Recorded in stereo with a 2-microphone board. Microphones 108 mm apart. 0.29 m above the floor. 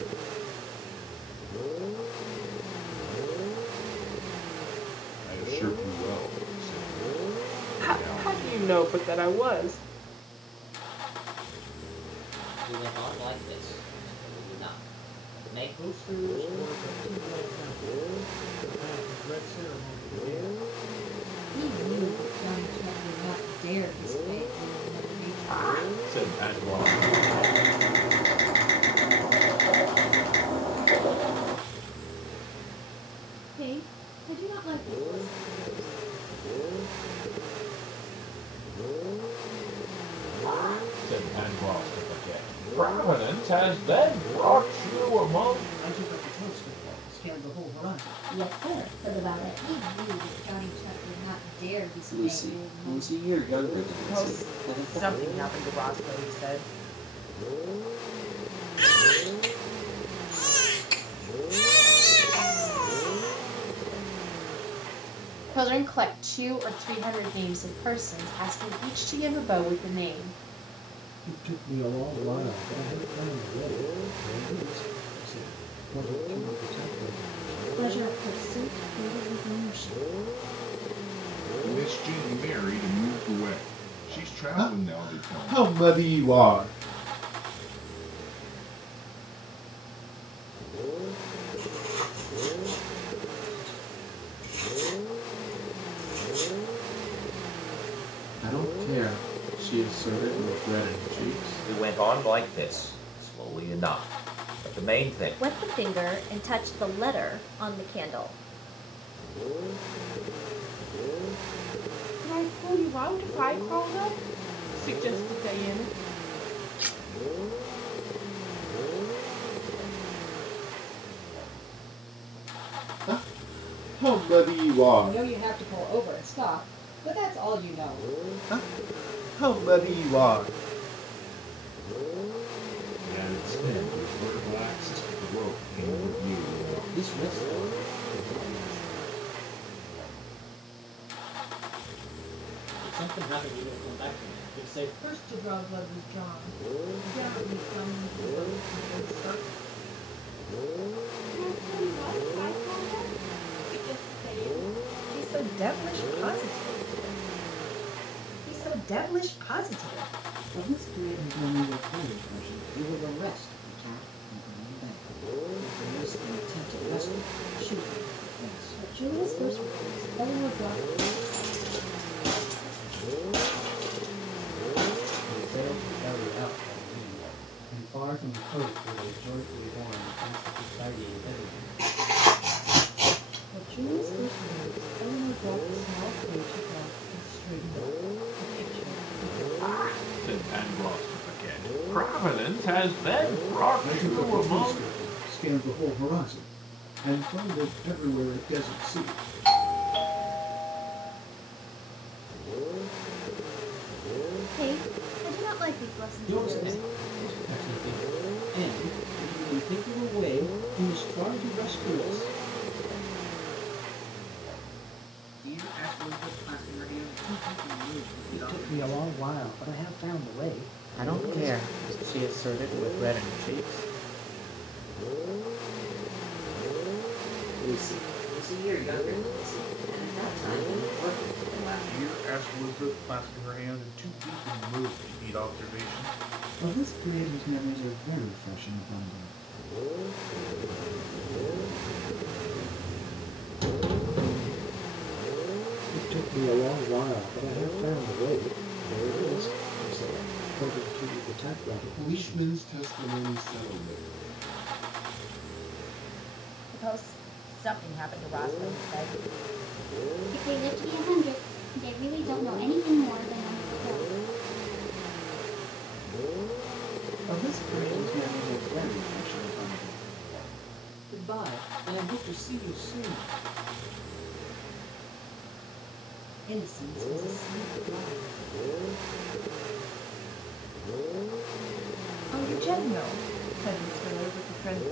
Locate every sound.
5.2 s a man speaking: 40° left (ahead or behind), 2 m
7.8 s a woman speaking: 20° right (ahead or behind), 1.0 m
12.7 s a man speaking: 70° right (ahead or behind), 4.5 m
15.8 s a man speaking: 25° left (ahead or behind), 1.4 m
21.5 s a woman speaking: 65° right (ahead or behind), 3 m
25.5 s a man speaking: 30° left (ahead or behind), 1.6 m
26.8 s typing on a keyboard: 65° right (ahead or behind), 4 m
33.6 s a woman speaking: 55° right (ahead or behind), 5.5 m
40.4 s a man speaking: 80° right, 8 m
45.8 s a man speaking: 70° right (ahead or behind), 4.5 m
48.3 s a woman speaking: 55° right (ahead or behind), 3 m
49.6 s a woman speaking: 75° right (ahead or behind), 6 m
52.1 s a man speaking: 80° right, 7.5 m
54.0 s a woman speaking: 5° left (ahead or behind), 2 m
58.8 s a baby crying: 40° left (ahead or behind), 1.0 m
65.5 s a woman speaking: 40° right (ahead or behind), 1.7 m
71.3 s a man speaking: 75° right (ahead or behind), 4.5 m
77.6 s a woman speaking: 55° right (ahead or behind), 3.5 m
81.6 s a man speaking: centre (ahead or behind), 3 m
84.6 s a man speaking: 45° right (ahead or behind), 5 m
91.6 s tearing paper: 65° right (ahead or behind), 8 m
98.4 s a man speaking: 40° right (ahead or behind), 4 m
101.7 s a man speaking: 25° left (ahead or behind), 1.6 m
105.4 s a woman speaking: 25° right (ahead or behind), 1.0 m
112.2 s a woman speaking: 25° left (ahead or behind), 0.9 m
116.8 s cutlery clinking: 15° right (ahead or behind), 0.5 m
123.1 s a man speaking: 55° right (ahead or behind), 5.5 m
125.0 s a woman speaking: 65° right (ahead or behind), 8 m
128.5 s a man speaking: 30° left (ahead or behind), 1.0 m
133.1 s a man speaking: 75° right (ahead or behind), 6.5 m
136.9 s a man speaking: 80° right, 6 m
142.8 s a man speaking: 50° right (ahead or behind), 4.5 m
145.0 s a woman speaking: 75° right (ahead or behind), 4.5 m
151.3 s a woman speaking: 80° right, 6 m
155.1 s a woman speaking: 15° right (ahead or behind), 1.2 m
158.5 s a woman speaking: 30° left (ahead or behind), 3 m
160.5 s a man speaking: 80° right, 5.5 m
162.7 s a man speaking: 50° right (ahead or behind), 4.5 m
168.8 s a woman speaking: 65° right (ahead or behind), 6 m
171.0 s breaking glass: 60° right (ahead or behind), 4 m
175.3 s a man speaking: 75° right (ahead or behind), 4 m
181.8 s tearing paper: 85° right, 6 m
183.5 s a woman speaking: 75° right (ahead or behind), 7 m
189.6 s a man speaking: 20° left (ahead or behind), 1.8 m
193.8 s a man speaking: 75° right (ahead or behind), 5 m
199.4 s a doorbell: 15° left (ahead or behind), 1.8 m
204.6 s a woman speaking: 35° right (ahead or behind), 1.4 m
206.3 s a man speaking: 75° right (ahead or behind), 4 m
208.5 s a woman speaking: 75° right (ahead or behind), 4.5 m
215.4 s a man speaking: 30° left (ahead or behind), 3.5 m
218.3 s a man speaking: 45° left (ahead or behind), 2.0 m
221.0 s a man speaking: 25° right (ahead or behind), 0.9 m
227.6 s a man speaking: 30° right (ahead or behind), 3.5 m
231.9 s a man speaking: 20° right (ahead or behind), 1.1 m
236.6 s a man speaking: 75° right (ahead or behind), 3 m
240.3 s a sliding door: 55° right (ahead or behind), 0.9 m
245.9 s a man speaking: 60° right (ahead or behind), 7.5 m
251.8 s a man speaking: 75° right (ahead or behind), 4 m
256.7 s a woman speaking: 10° left (ahead or behind), 1.2 m
260.3 s a woman speaking: 50° right (ahead or behind), 2.5 m
267.3 s a man speaking: 70° right (ahead or behind), 7.5 m
271.1 s a man speaking: 70° right (ahead or behind), 5 m
276.5 s a woman speaking: 70° right (ahead or behind), 2.5 m
282.3 s a woman speaking: 20° left (ahead or behind), 2 m